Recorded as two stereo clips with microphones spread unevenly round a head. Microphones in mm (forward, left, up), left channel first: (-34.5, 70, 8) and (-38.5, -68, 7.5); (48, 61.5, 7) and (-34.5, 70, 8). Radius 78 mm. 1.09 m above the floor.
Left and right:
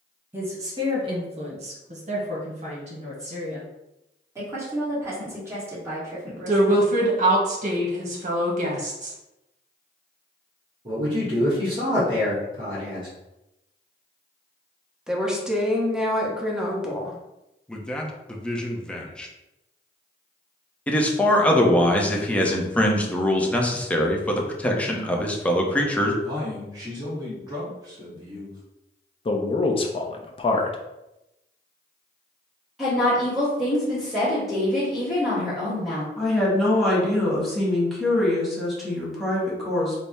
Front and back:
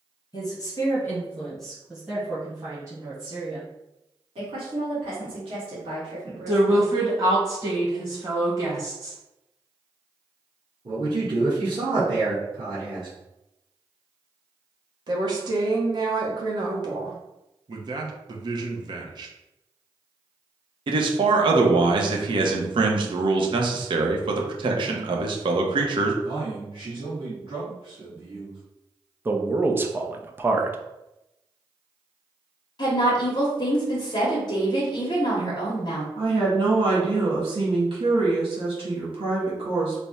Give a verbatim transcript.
His sphere of influence was therefore confined to North Syria. Sir Wilfrid outstayed his fellow guests. They were staying now at Grenoble. With that, the vision vanished. It is far otherwise if he has infringed the rules necessary for the protection of his fellow creatures. Lying, she's only drunk, said the youth. The world's falling apart. Had not evil things been said of David even on her own mount? I had no idea of seeming curious as to your private correspondence.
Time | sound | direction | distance
0.3 | a woman speaking | 20° right | 0.9 m
4.3 | a woman speaking | 165° right | 1.5 m
6.5 | a woman speaking | 120° right | 1.2 m
10.8 | a man speaking | 145° right | 1.3 m
15.1 | a woman speaking | 175° right | 1.0 m
17.7 | a man speaking | 170° left | 0.7 m
20.9 | a man speaking | 170° left | 0.7 m
26.2 | a man speaking | 155° right | 1.4 m
29.2 | a man speaking | 120° left | 0.6 m
32.8 | a woman speaking | 5° right | 0.8 m
36.2 | a woman speaking | straight behind | 1.7 m